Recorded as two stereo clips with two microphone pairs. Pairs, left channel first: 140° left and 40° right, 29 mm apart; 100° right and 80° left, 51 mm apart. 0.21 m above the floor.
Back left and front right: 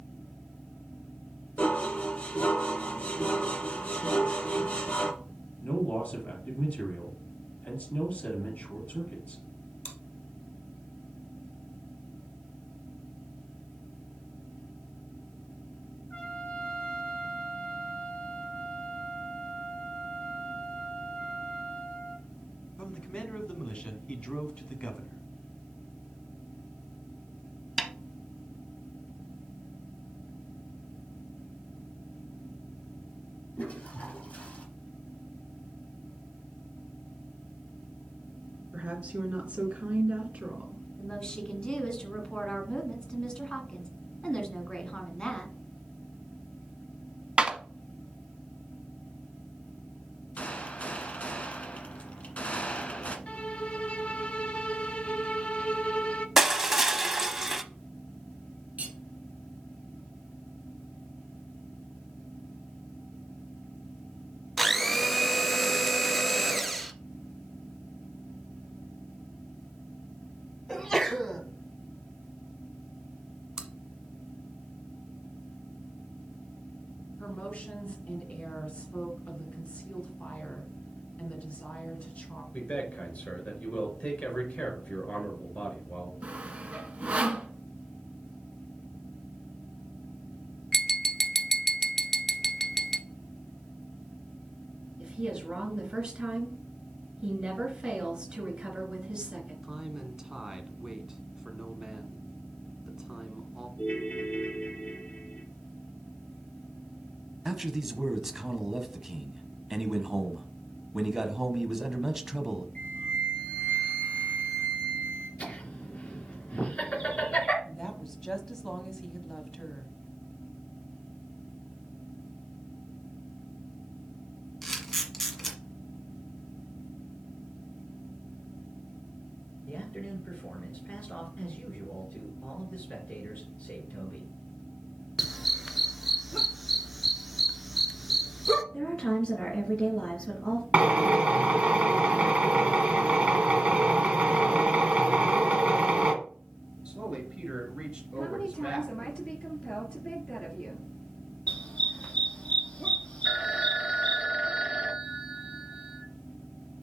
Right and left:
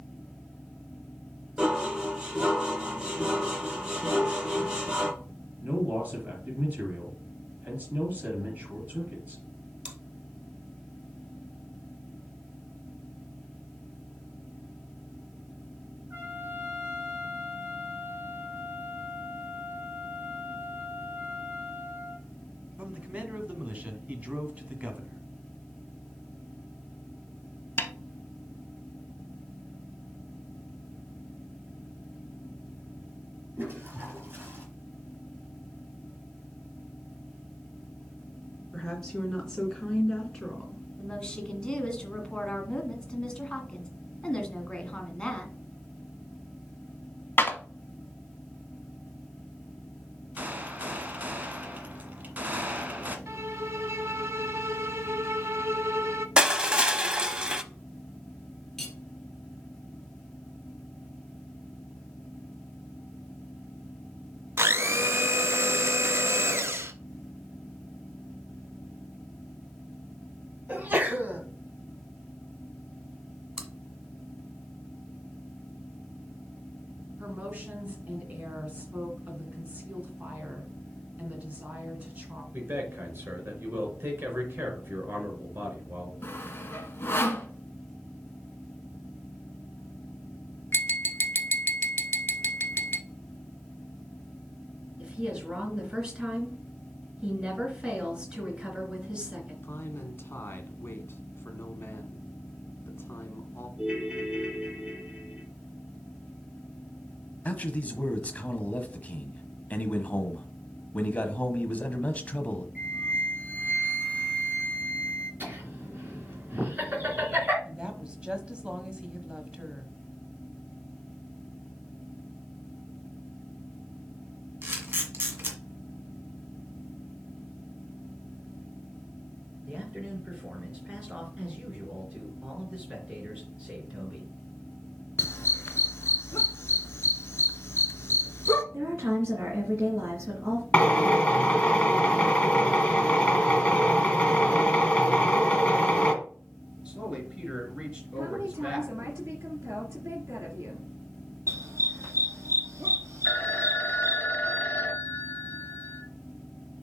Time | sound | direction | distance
1.6 | dishes clattering | 150° left | 2.5 m
5.6 | a man speaking | 130° left | 4 m
9.8 | chewing | 145° left | 1.5 m
16.1 | a trumpet | 115° left | 3 m
22.8 | a man speaking | 125° left | 1.8 m
27.8 | a snare drum | 135° right | 0.9 m
33.6 | a toilet flushing | 125° left | 4.5 m
38.7 | a woman speaking | 25° right | 3 m
41.0 | a woman speaking | 170° right | 1.9 m
47.4 | a clap | 75° right | 1.3 m
50.4 | a gunshot | 125° left | 1.3 m
53.3 | a violin | 95° left | 0.6 m
56.4 | crushing | 30° left | 0.6 m
58.8 | cutlery clinking | 15° right | 3 m
64.6 | a blender | 55° left | 0.7 m
70.7 | a sneeze | 80° left | 1.9 m
73.6 | chewing | 5° left | 1.3 m
77.2 | a woman speaking | 130° left | 3 m
82.5 | a man speaking | 120° left | 4 m
86.2 | sawing | 65° right | 1.4 m
90.7 | tapping | 140° right | 0.6 m
95.0 | a woman speaking | 15° left | 3.5 m
99.6 | a man speaking | 110° right | 1.6 m
103.8 | a ringtone | 150° left | 1.7 m
107.5 | a man speaking | 105° right | 1.1 m
112.8 | a flute | 135° left | 3 m
115.4 | laughter | 115° left | 3.5 m
117.7 | a woman speaking | 100° left | 1.1 m
124.6 | a camera shutter | 60° left | 1.9 m
129.7 | a man speaking | 145° left | 4 m
135.2 | a dog barking | 130° right | 0.6 m
138.7 | a woman speaking | 100° left | 2.5 m
140.7 | a drill | 40° right | 1.7 m
146.8 | a man speaking | 10° left | 3.5 m
148.2 | a woman speaking | 100° left | 2.5 m
151.5 | a dog barking | 100° left | 2.5 m
153.2 | a phone ringing | 90° right | 1.2 m